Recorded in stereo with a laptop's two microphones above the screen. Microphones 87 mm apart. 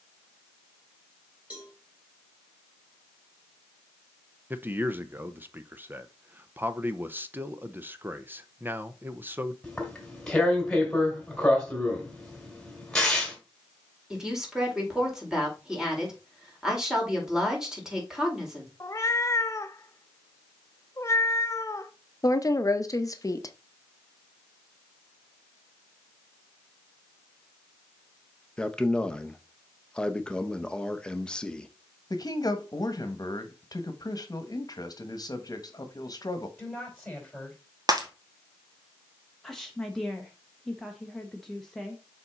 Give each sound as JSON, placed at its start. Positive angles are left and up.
{"t": 1.5, "sound": "a cowbell", "side_deg": -15, "distance_m": 4.0}
{"t": 4.5, "sound": "a man speaking", "side_deg": -25, "distance_m": 0.7}
{"t": 9.6, "sound": "tearing paper", "side_deg": 10, "distance_m": 2.5}
{"t": 14.1, "sound": "a woman speaking", "side_deg": -5, "distance_m": 4.0}
{"t": 18.8, "sound": "a cat meowing", "side_deg": 40, "distance_m": 0.7}
{"t": 22.2, "sound": "a woman speaking", "side_deg": 40, "distance_m": 0.7}
{"t": 28.6, "sound": "a man speaking", "side_deg": 10, "distance_m": 0.7}
{"t": 32.1, "sound": "a man speaking", "side_deg": 45, "distance_m": 1.2}
{"t": 36.6, "sound": "a woman speaking", "side_deg": 10, "distance_m": 4.0}
{"t": 37.9, "sound": "breaking glass", "side_deg": -45, "distance_m": 1.6}
{"t": 39.4, "sound": "a woman speaking", "side_deg": 5, "distance_m": 0.9}